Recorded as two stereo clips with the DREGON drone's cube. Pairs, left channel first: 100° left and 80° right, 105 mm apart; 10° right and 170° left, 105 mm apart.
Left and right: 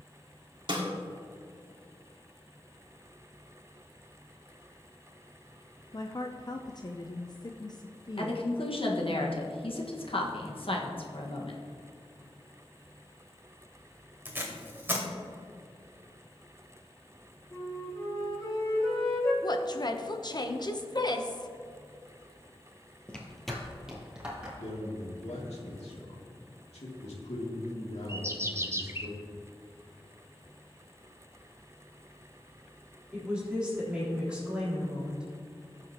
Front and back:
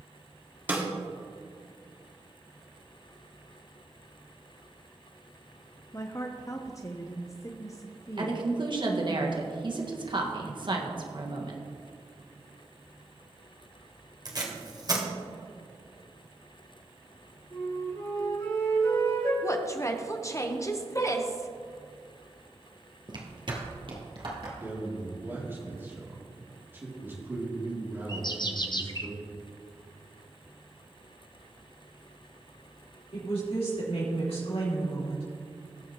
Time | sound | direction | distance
0.7 | a snare drum | 120° right | 1.8 m
5.9 | a woman speaking | 50° left | 0.6 m
8.2 | a woman speaking | 130° left | 1.6 m
14.2 | tape being pulled | 145° right | 1.8 m
17.5 | a flute | 45° left | 3.5 m
19.4 | a woman speaking | 50° left | 1.0 m
23.1 | footsteps | 175° left | 1.8 m
24.6 | a man speaking | 100° left | 2.5 m
28.1 | a bird | 20° right | 0.8 m
33.1 | a woman speaking | straight ahead | 4 m